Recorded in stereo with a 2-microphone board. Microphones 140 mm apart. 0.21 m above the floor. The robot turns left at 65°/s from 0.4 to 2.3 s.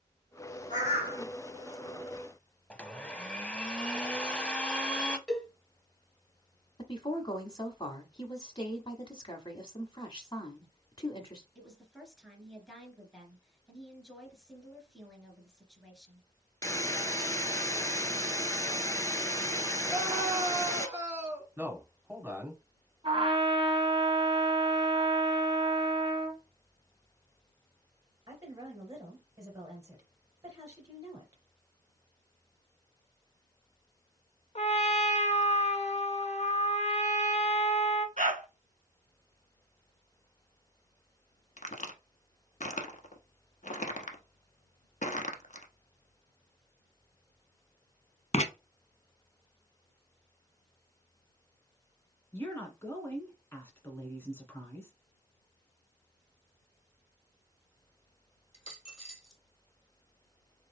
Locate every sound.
0.7 s a bird: 115° right, 1.3 m; by 1.2 s 145° right, 1.3 m
2.7 s a blender: 10° left (ahead or behind), 0.6 m
5.3 s a cowbell: 5° left (ahead or behind), 1.4 m
6.8 s a woman speaking: 40° left (ahead or behind), 1.3 m
11.6 s a woman speaking: centre (ahead or behind), 2.5 m
16.6 s a hiss: 25° left (ahead or behind), 0.6 m
19.9 s a scream: 15° right (ahead or behind), 2.5 m
21.6 s a man speaking: 15° right (ahead or behind), 1.2 m
23.0 s a trumpet: 40° right (ahead or behind), 2 m
28.3 s a woman speaking: 25° right (ahead or behind), 3 m
34.5 s a trumpet: 55° left (ahead or behind), 0.7 m
38.2 s a dog barking: 60° right (ahead or behind), 0.8 m
41.6 s a crack: 65° left (ahead or behind), 0.9 m
48.3 s writing: 50° left (ahead or behind), 0.7 m
52.3 s a woman speaking: 20° left (ahead or behind), 2.0 m
58.5 s a dropped coin: 50° left (ahead or behind), 1.2 m